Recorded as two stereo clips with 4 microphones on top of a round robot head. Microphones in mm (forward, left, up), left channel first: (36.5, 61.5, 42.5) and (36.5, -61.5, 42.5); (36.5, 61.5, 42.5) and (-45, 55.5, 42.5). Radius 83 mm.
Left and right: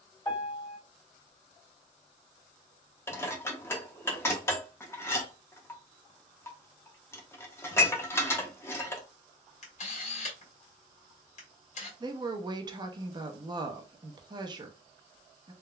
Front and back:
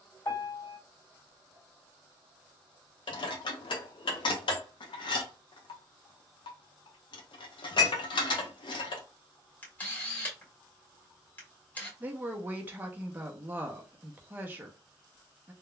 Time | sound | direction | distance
0.2 | a piano | 40° left | 1.7 m
3.1 | dishes clattering | 20° left | 0.7 m
9.6 | a camera shutter | 70° left | 1.3 m
12.0 | a woman speaking | 120° right | 0.6 m